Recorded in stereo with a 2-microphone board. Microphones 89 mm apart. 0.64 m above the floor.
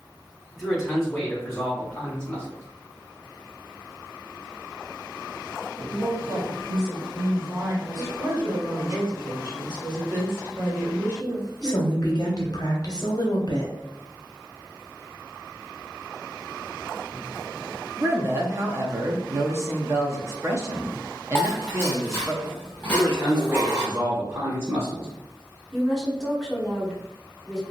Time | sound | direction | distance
0.5 | a man speaking | 5° right (ahead or behind) | 1.4 m
5.8 | a woman speaking | 25° right (ahead or behind) | 1.9 m
8.0 | a woman speaking | 25° right (ahead or behind) | 1.6 m
11.6 | a woman speaking | 50° left (ahead or behind) | 0.8 m
18.0 | a woman speaking | 30° right (ahead or behind) | 0.6 m
21.4 | dishes clattering | 10° left (ahead or behind) | 1.9 m
22.9 | a man speaking | 40° right (ahead or behind) | 1.2 m
25.7 | a woman speaking | 5° right (ahead or behind) | 1.2 m